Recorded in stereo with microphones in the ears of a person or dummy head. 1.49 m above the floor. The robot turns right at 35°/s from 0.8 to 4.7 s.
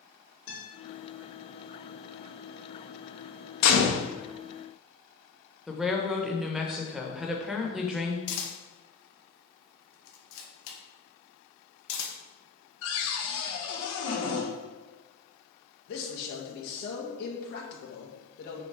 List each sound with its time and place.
0.5 s a guitar: 25° left (ahead or behind), 3 m
3.6 s a gunshot: 65° left (ahead or behind), 1.3 m
5.7 s a woman speaking: 5° right (ahead or behind), 1.1 m
8.3 s a camera shutter: 75° left (ahead or behind), 1.6 m
12.8 s a cupboard door: 70° left (ahead or behind), 2.0 m
15.9 s a man speaking: 55° left (ahead or behind), 1.9 m